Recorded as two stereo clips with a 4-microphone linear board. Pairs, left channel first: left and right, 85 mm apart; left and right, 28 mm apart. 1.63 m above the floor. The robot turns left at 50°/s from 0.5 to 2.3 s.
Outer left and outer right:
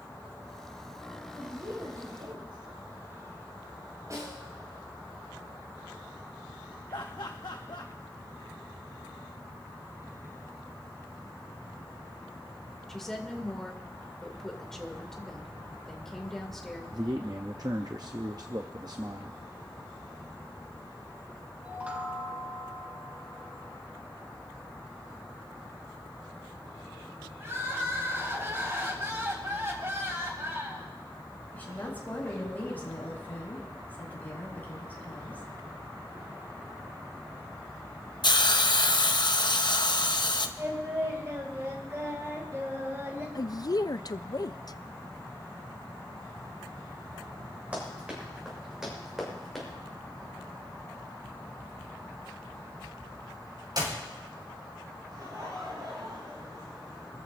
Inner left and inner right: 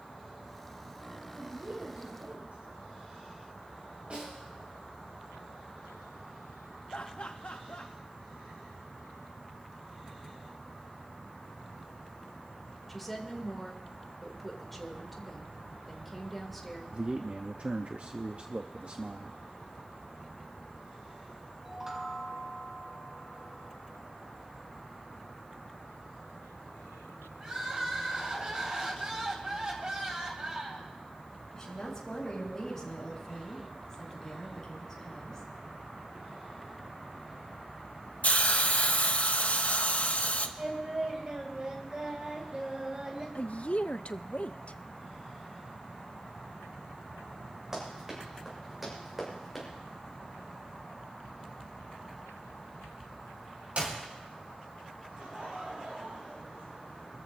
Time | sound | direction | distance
1.3 | a woman speaking | 20° right | 5 m
4.1 | a snare drum | 40° right (ahead or behind) | 6.5 m
6.9 | laughter | 60° left (ahead or behind) | 0.8 m
12.9 | a woman speaking | 5° left (ahead or behind) | 2.5 m
16.9 | a man speaking | 55° right (ahead or behind) | 0.6 m
21.6 | a chime | 15° right (ahead or behind) | 1.3 m
27.4 | crying | 35° right (ahead or behind) | 3.5 m
31.5 | a woman speaking | 20° left (ahead or behind) | 6 m
38.2 | a hiss | 60° left (ahead or behind) | 0.8 m
40.6 | singing | 35° right (ahead or behind) | 3.5 m
43.4 | a woman speaking | 50° left (ahead or behind) | 0.5 m
47.7 | running footsteps | 20° right (ahead or behind) | 7.5 m
53.8 | a clap | 55° right (ahead or behind) | 5 m
55.1 | laughter | 50° right (ahead or behind) | 9.5 m